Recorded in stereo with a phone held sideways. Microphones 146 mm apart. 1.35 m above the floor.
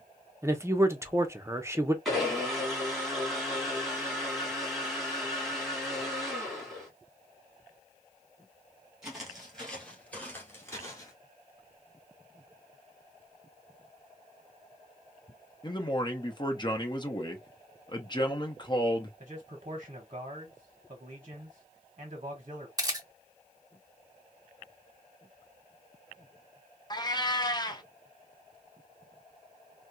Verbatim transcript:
And if you were to torture her, she would... In the morning, before Johnny was awake, a gentleman called... A just proportion of guards, of legions, and of auxiliaries.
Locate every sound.
0.4 s a man speaking: 20° right (ahead or behind), 0.8 m
2.0 s a blender: centre (ahead or behind), 2 m
9.0 s footsteps: 5° right (ahead or behind), 2 m; by 11.2 s 25° left (ahead or behind), 1.5 m
15.6 s a man speaking: 30° left (ahead or behind), 0.9 m
19.2 s a man speaking: 40° right (ahead or behind), 0.9 m
22.8 s a camera shutter: 25° right (ahead or behind), 1.1 m
26.9 s a cat meowing: 30° left (ahead or behind), 0.6 m